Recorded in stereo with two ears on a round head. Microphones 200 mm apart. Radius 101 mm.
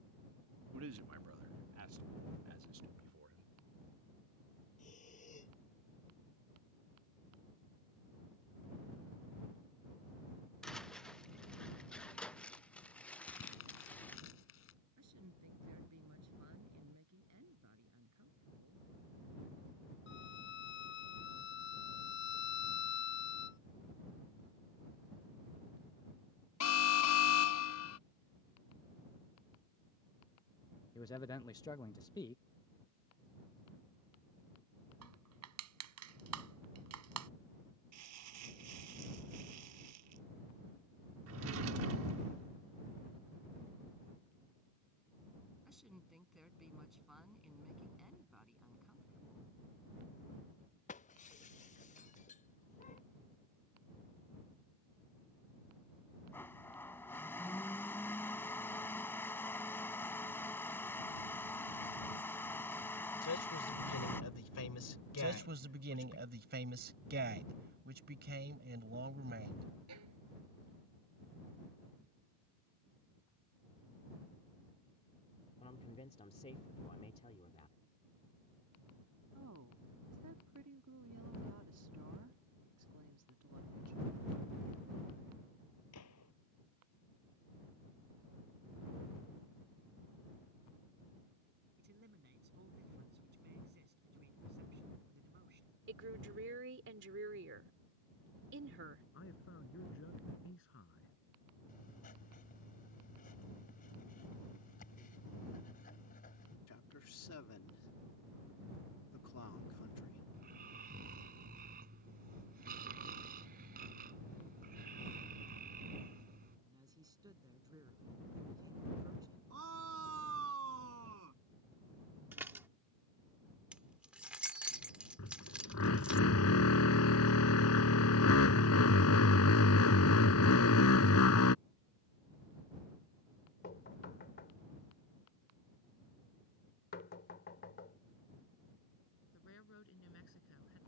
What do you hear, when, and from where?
0.7 s a man speaking: 60° right (ahead or behind)
4.8 s breathing: 35° left (ahead or behind)
10.6 s footsteps: centre (ahead or behind); by 14.2 s 10° left (ahead or behind)
13.3 s crumpling: 65° left (ahead or behind)
15.0 s a woman speaking: 75° right (ahead or behind)
20.1 s a violin: 50° left (ahead or behind)
26.6 s an alarm: 65° left (ahead or behind)
30.9 s a man speaking: 15° left (ahead or behind)
35.0 s crushing: 70° right (ahead or behind)
37.9 s crumpling: 70° right (ahead or behind)
41.3 s a drawer: 60° right (ahead or behind)
45.6 s a woman speaking: centre (ahead or behind)
50.9 s breaking glass: 35° left (ahead or behind)
56.3 s a blender: 10° left (ahead or behind)
63.2 s a man speaking: 75° left (ahead or behind)
65.2 s a man speaking: 45° right (ahead or behind)
69.9 s a violin: 70° right (ahead or behind)
75.6 s a man speaking: 30° left (ahead or behind)
79.3 s a woman speaking: 70° right (ahead or behind)
85.9 s a gunshot: 80° left
91.8 s a man speaking: 50° right (ahead or behind)
95.9 s a woman speaking: 50° right (ahead or behind)
99.1 s a man speaking: 60° left (ahead or behind)
101.7 s writing: 35° left (ahead or behind)
106.7 s a man speaking: 70° left (ahead or behind)
110.3 s snoring: 40° right (ahead or behind)
116.7 s a man speaking: 15° right (ahead or behind)
119.5 s a shout: 60° right (ahead or behind)
122.3 s dishes clattering: 10° right (ahead or behind)
123.7 s keys jangling: 5° right (ahead or behind)
125.2 s a drill: 75° left (ahead or behind)
133.6 s knocking: 45° left (ahead or behind)
139.3 s a woman speaking: 65° left (ahead or behind)